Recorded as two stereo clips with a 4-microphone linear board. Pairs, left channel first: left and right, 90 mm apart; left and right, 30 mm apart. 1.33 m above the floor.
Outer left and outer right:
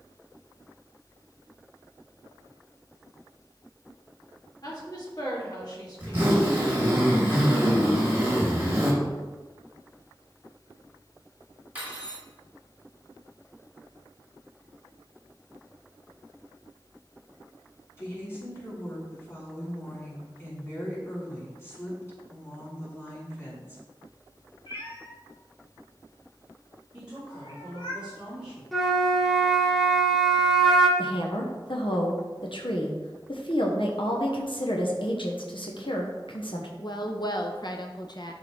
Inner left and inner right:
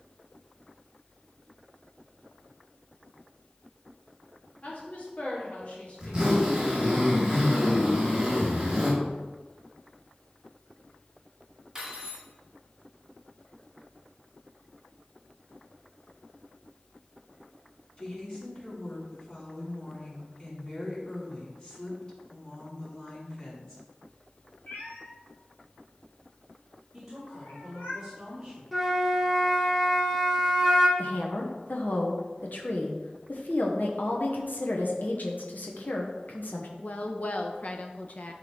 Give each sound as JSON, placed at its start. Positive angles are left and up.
{"t": 4.6, "sound": "a woman speaking", "side_deg": 45, "distance_m": 2.0}
{"t": 6.0, "sound": "a zipper", "side_deg": -25, "distance_m": 2.5}
{"t": 11.8, "sound": "cutlery clinking", "side_deg": -20, "distance_m": 2.5}
{"t": 18.0, "sound": "a woman speaking", "side_deg": 30, "distance_m": 3.0}
{"t": 24.7, "sound": "a cat meowing", "side_deg": 60, "distance_m": 3.0}
{"t": 26.9, "sound": "a woman speaking", "side_deg": -10, "distance_m": 3.5}
{"t": 28.7, "sound": "a flute", "side_deg": 0, "distance_m": 1.1}
{"t": 31.0, "sound": "a woman speaking", "side_deg": 70, "distance_m": 0.9}
{"t": 36.8, "sound": "a woman speaking", "side_deg": 50, "distance_m": 0.8}